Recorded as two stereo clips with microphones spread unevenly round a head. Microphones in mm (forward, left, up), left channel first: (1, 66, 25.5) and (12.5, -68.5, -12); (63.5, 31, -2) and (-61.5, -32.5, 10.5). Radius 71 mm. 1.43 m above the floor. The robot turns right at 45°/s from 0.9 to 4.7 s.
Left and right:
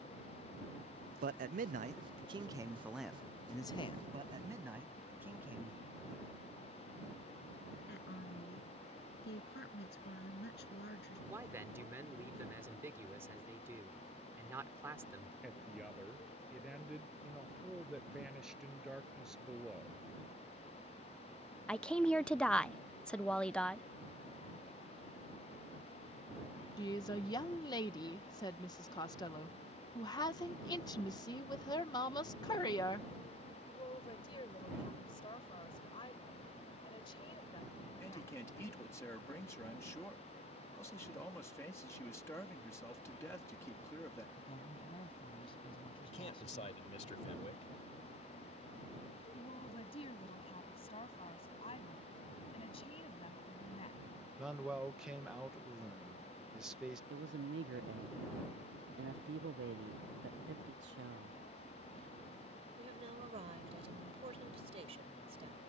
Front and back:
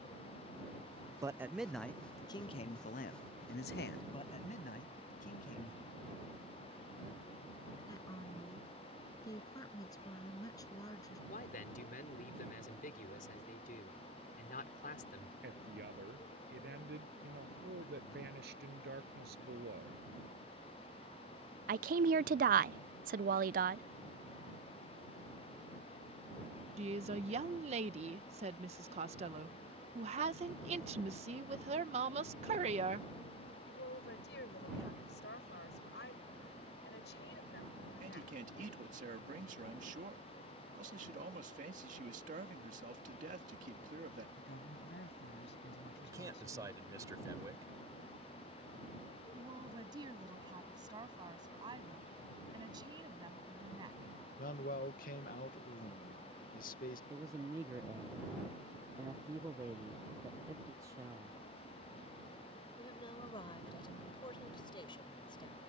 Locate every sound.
1.2 s a man speaking: 85° right; by 4.0 s 45° left
4.1 s a man speaking: 30° right; by 5.7 s 5° right
7.9 s a woman speaking: 95° left
11.3 s a man speaking: 10° right
15.4 s a man speaking: 170° right
21.7 s a woman speaking: 175° left
26.8 s a woman speaking: 160° left
33.7 s a woman speaking: 40° left
38.0 s a man speaking: 170° left
44.4 s a woman speaking: 45° left
46.0 s a man speaking: 140° left
49.3 s a woman speaking: 145° left
54.4 s a man speaking: straight ahead
57.1 s a man speaking: 85° right
62.8 s a woman speaking: 30° right